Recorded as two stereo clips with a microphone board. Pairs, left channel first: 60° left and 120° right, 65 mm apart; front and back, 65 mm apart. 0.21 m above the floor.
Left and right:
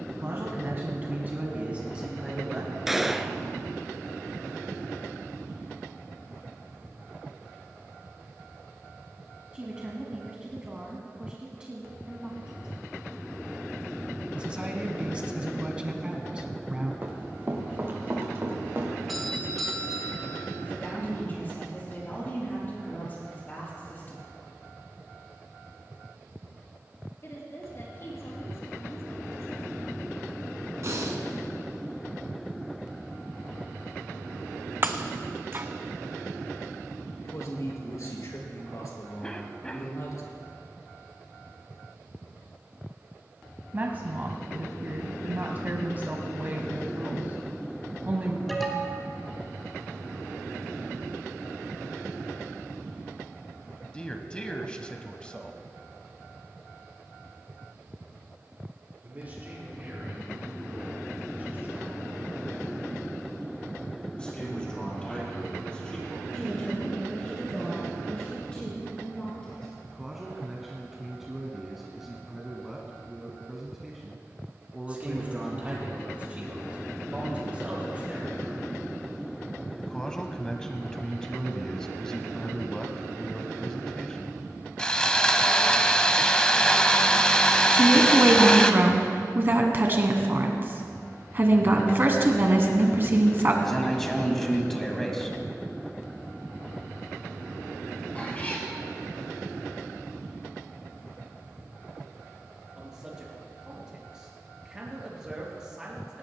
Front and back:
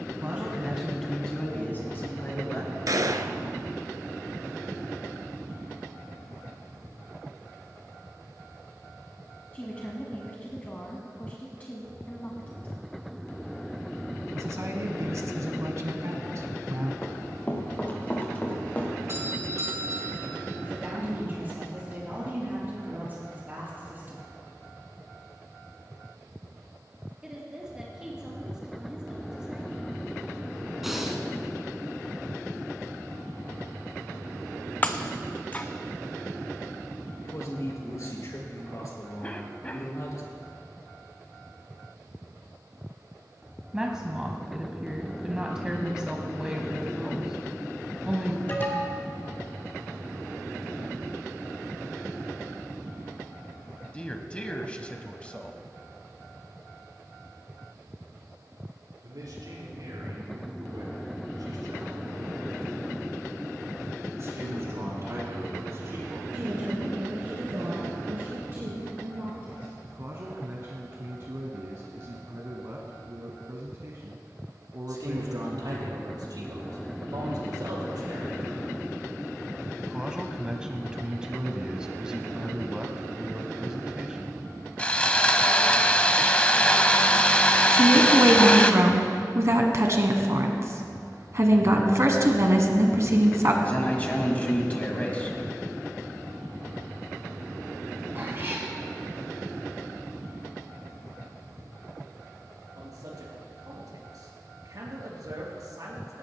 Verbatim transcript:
The partial connection between two ideas is titled F. To return the papers to the drawer, push F two and lock it. The Society of Beasts is a collection of fact. Round. The founding interests enlisted all the inhabited worlds of this vast system. It is this that keeps our music from listening to It was indeed Lucy tripping across the lawn. We will not dis- Maximoff, it appeared, could not tear himself away from the girls. Only... Dear, dear, she said to herself. Miss Jean Harry moved away. She's trapped. The skin was drawn tightly over his cheekbones. To return the papers to the drawer, push F two and lock it. The causal connection between two ideas is either left without presentation or the skin was drawn tightly over his cheekbones. The bones themselves are staring. The causal connection between two ideas is either left without presentation. To make away with Rome without touching at Florence, having gone first to Venice and then proceeding south. Then I challenge you to a race. On the subject of politics, Campbell observed a silence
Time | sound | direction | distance
0.1 | a man speaking | 145° right | 1.7 m
2.9 | a gunshot | 155° left | 0.6 m
9.5 | a woman speaking | 55° right | 1.4 m
14.3 | a man speaking | 170° left | 1.8 m
17.0 | running footsteps | 60° right | 2.5 m
19.1 | a doorbell | 150° left | 3 m
20.6 | a woman speaking | 120° left | 5.5 m
27.2 | a woman speaking | 100° left | 4.5 m
30.8 | breathing | 95° right | 1.6 m
34.8 | breaking glass | 65° right | 0.9 m
37.2 | a man speaking | 30° left | 3.5 m
39.2 | a cough | 10° left | 1.0 m
43.7 | a woman speaking | 115° right | 1.1 m
48.5 | an alarm | 25° right | 2.5 m
53.9 | a man speaking | 25° left | 1.0 m
59.0 | a man speaking | straight behind | 5.5 m
64.2 | a man speaking | 135° left | 6 m
66.3 | a woman speaking | 130° left | 2.5 m
69.8 | a man speaking | 155° left | 1.5 m
74.8 | a man speaking | 170° left | 5.5 m
79.8 | a man speaking | 120° left | 1.0 m
84.8 | sawing | 15° left | 0.8 m
87.7 | a woman speaking | 165° right | 1.7 m
93.6 | a man speaking | 15° right | 1.7 m
98.2 | a cat meowing | 125° left | 2.5 m
102.8 | a man speaking | 160° left | 4 m